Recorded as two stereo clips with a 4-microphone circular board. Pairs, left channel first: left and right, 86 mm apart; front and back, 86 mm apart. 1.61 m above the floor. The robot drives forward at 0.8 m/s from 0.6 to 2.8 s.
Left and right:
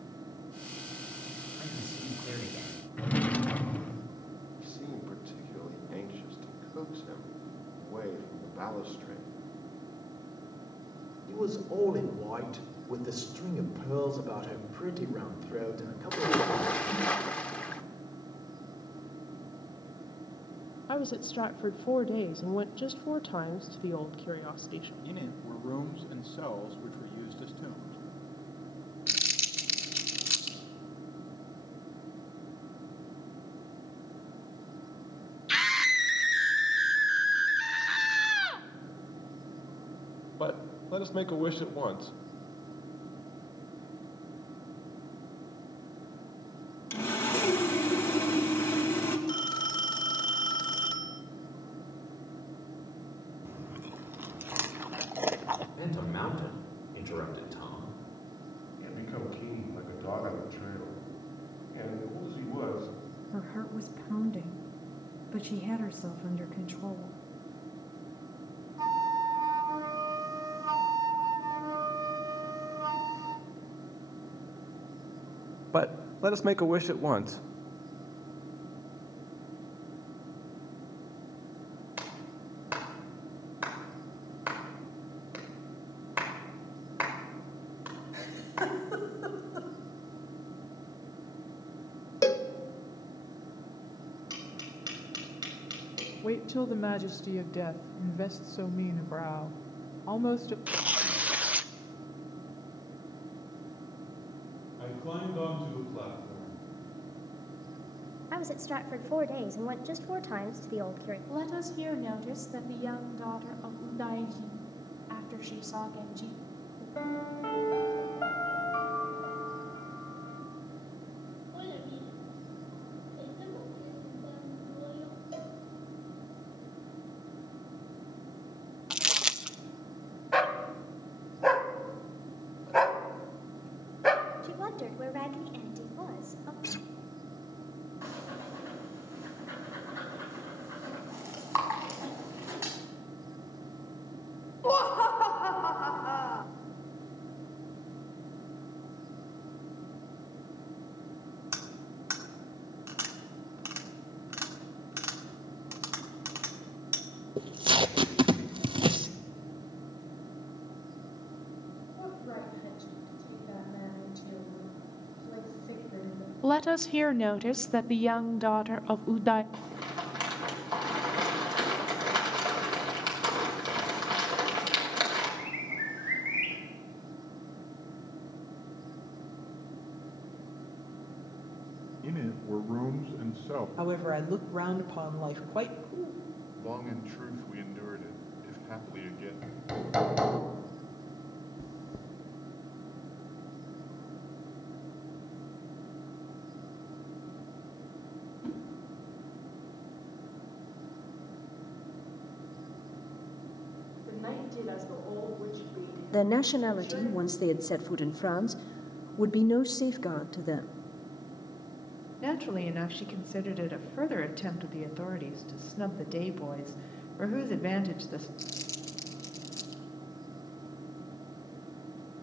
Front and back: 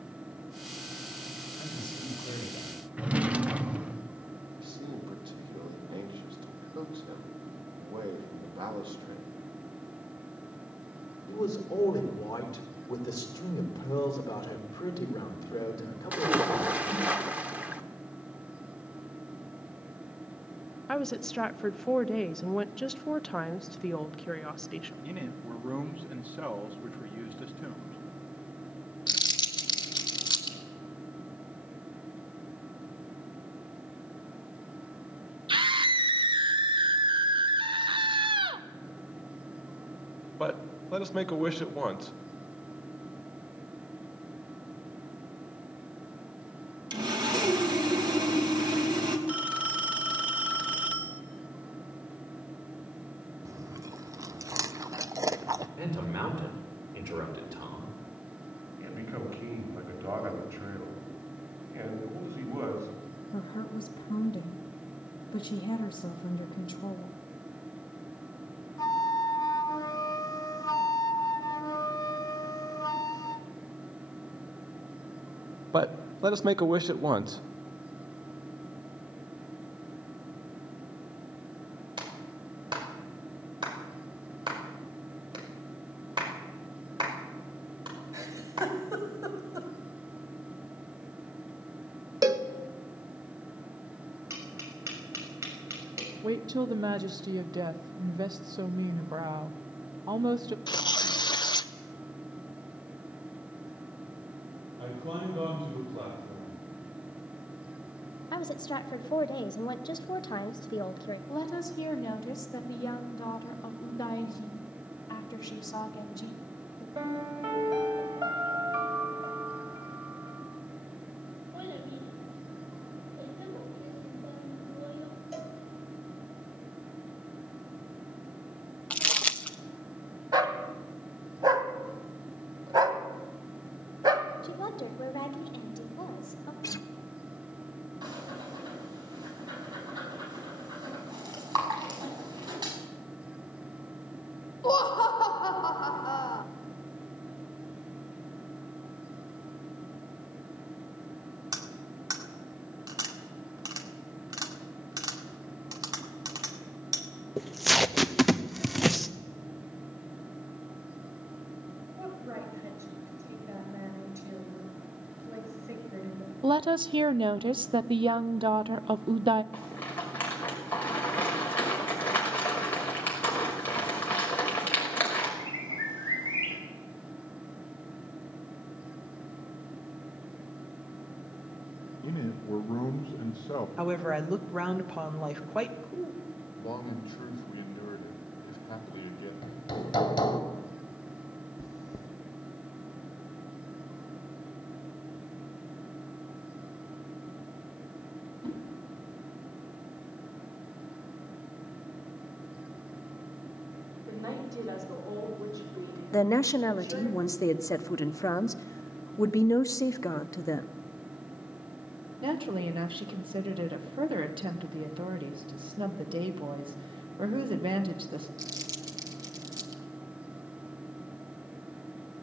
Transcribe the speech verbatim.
I can see clearly. He seemed particularly anxious to coax him away from the balustrade. It was all in white, with a string of pearls about her pretty round throat and a couple of... I was at Stratford four days and went just four times to the old curiosity shop. In it were rooms and cells which were used as tombs. But let us make a wish at once. And a mountain, interrupted Tom. He had become keen, like a dog on the trail. And old as he was, her heart was pounding, but she had herself under control. But let us make a wish at once. Wait till the majesty of death invests so mean a brow. Almost a... I climbed onto a platform. I was at Stratford four days and went just four times to the old curate. Let us here notice that the young daughter of Udaiji, after she saw Genji, where Raggedy Andy was. Okay. What right had you to take that man into your room? Let us here notice that the young daughter of Uday... In it were rooms and cells. However, I look round upon life quite cool. Long in truth we endured it, if happily again. Their nationality, once they had set foot in France, would be no safeguard to them. Naturally enough, she considered it a further attempt of the authorities to snub the day boys, for whose advantage this...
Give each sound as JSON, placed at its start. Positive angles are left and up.
{"t": 1.6, "sound": "a man speaking", "azimuth_deg": -25, "distance_m": 4.0}
{"t": 3.0, "sound": "a drawer", "azimuth_deg": 135, "distance_m": 0.7}
{"t": 4.6, "sound": "a man speaking", "azimuth_deg": -165, "distance_m": 3.5}
{"t": 11.3, "sound": "a man speaking", "azimuth_deg": -45, "distance_m": 4.5}
{"t": 16.1, "sound": "a splash", "azimuth_deg": 140, "distance_m": 1.3}
{"t": 20.9, "sound": "a woman speaking", "azimuth_deg": 85, "distance_m": 0.6}
{"t": 25.0, "sound": "a man speaking", "azimuth_deg": 110, "distance_m": 1.4}
{"t": 29.1, "sound": "crumpling", "azimuth_deg": -30, "distance_m": 2.5}
{"t": 35.5, "sound": "a scream", "azimuth_deg": -175, "distance_m": 0.6}
{"t": 40.4, "sound": "a man speaking", "azimuth_deg": 90, "distance_m": 1.5}
{"t": 46.9, "sound": "sawing", "azimuth_deg": 150, "distance_m": 2.5}
{"t": 49.3, "sound": "a phone ringing", "azimuth_deg": 110, "distance_m": 1.6}
{"t": 53.5, "sound": "chewing", "azimuth_deg": -145, "distance_m": 0.6}
{"t": 55.8, "sound": "a man speaking", "azimuth_deg": 135, "distance_m": 6.5}
{"t": 58.8, "sound": "a man speaking", "azimuth_deg": 125, "distance_m": 4.5}
{"t": 63.3, "sound": "a woman speaking", "azimuth_deg": -20, "distance_m": 1.3}
{"t": 68.8, "sound": "a flute", "azimuth_deg": -45, "distance_m": 0.8}
{"t": 75.7, "sound": "a man speaking", "azimuth_deg": -145, "distance_m": 0.6}
{"t": 82.0, "sound": "a clap", "azimuth_deg": -160, "distance_m": 5.5}
{"t": 88.1, "sound": "a giggle", "azimuth_deg": -135, "distance_m": 3.0}
{"t": 92.2, "sound": "a cowbell", "azimuth_deg": 140, "distance_m": 1.4}
{"t": 94.3, "sound": "tapping", "azimuth_deg": -125, "distance_m": 6.5}
{"t": 96.2, "sound": "a woman speaking", "azimuth_deg": 140, "distance_m": 0.7}
{"t": 100.7, "sound": "tearing paper", "azimuth_deg": -20, "distance_m": 0.7}
{"t": 104.8, "sound": "a man speaking", "azimuth_deg": 175, "distance_m": 6.0}
{"t": 108.3, "sound": "a woman speaking", "azimuth_deg": -35, "distance_m": 1.2}
{"t": 111.3, "sound": "a woman speaking", "azimuth_deg": -45, "distance_m": 2.5}
{"t": 117.0, "sound": "a piano", "azimuth_deg": 145, "distance_m": 6.0}
{"t": 121.5, "sound": "a child speaking", "azimuth_deg": -115, "distance_m": 6.5}
{"t": 125.3, "sound": "a cowbell", "azimuth_deg": -90, "distance_m": 4.0}
{"t": 128.9, "sound": "crumpling", "azimuth_deg": -40, "distance_m": 0.8}
{"t": 130.3, "sound": "a dog barking", "azimuth_deg": 180, "distance_m": 2.0}
{"t": 134.4, "sound": "a woman speaking", "azimuth_deg": -30, "distance_m": 2.5}
{"t": 136.6, "sound": "a guitar", "azimuth_deg": 45, "distance_m": 0.7}
{"t": 138.0, "sound": "breathing", "azimuth_deg": -145, "distance_m": 6.0}
{"t": 144.6, "sound": "laughter", "azimuth_deg": 25, "distance_m": 1.2}
{"t": 151.5, "sound": "cutlery clinking", "azimuth_deg": -145, "distance_m": 2.0}
{"t": 157.4, "sound": "tape being pulled", "azimuth_deg": -90, "distance_m": 0.8}
{"t": 162.0, "sound": "a woman speaking", "azimuth_deg": 125, "distance_m": 7.0}
{"t": 166.4, "sound": "a woman speaking", "azimuth_deg": 170, "distance_m": 0.5}
{"t": 169.5, "sound": "a rattle", "azimuth_deg": -65, "distance_m": 5.5}
{"t": 175.4, "sound": "a bird", "azimuth_deg": -160, "distance_m": 7.0}
{"t": 182.0, "sound": "a man speaking", "azimuth_deg": -35, "distance_m": 1.2}
{"t": 183.8, "sound": "a woman speaking", "azimuth_deg": -100, "distance_m": 2.0}
{"t": 186.6, "sound": "a man speaking", "azimuth_deg": -25, "distance_m": 2.5}
{"t": 189.4, "sound": "hammering", "azimuth_deg": -20, "distance_m": 2.5}
{"t": 191.6, "sound": "chewing", "azimuth_deg": 45, "distance_m": 0.6}
{"t": 198.4, "sound": "a whoosh", "azimuth_deg": -165, "distance_m": 6.5}
{"t": 204.1, "sound": "a woman speaking", "azimuth_deg": -135, "distance_m": 5.0}
{"t": 206.1, "sound": "a woman speaking", "azimuth_deg": 50, "distance_m": 0.9}
{"t": 212.2, "sound": "a woman speaking", "azimuth_deg": 165, "distance_m": 1.9}
{"t": 218.4, "sound": "crumpling", "azimuth_deg": 140, "distance_m": 1.6}